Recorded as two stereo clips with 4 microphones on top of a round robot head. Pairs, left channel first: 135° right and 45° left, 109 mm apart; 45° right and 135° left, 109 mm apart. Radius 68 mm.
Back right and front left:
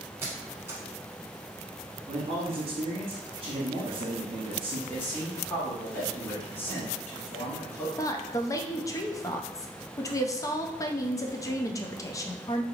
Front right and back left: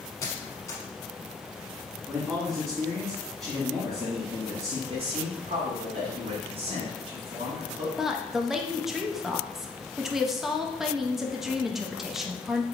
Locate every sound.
0.2 s a squeak: 5° right, 0.6 m
2.1 s a man speaking: 55° left, 1.2 m
4.9 s a man speaking: 155° left, 1.5 m
8.0 s a woman speaking: 140° right, 0.5 m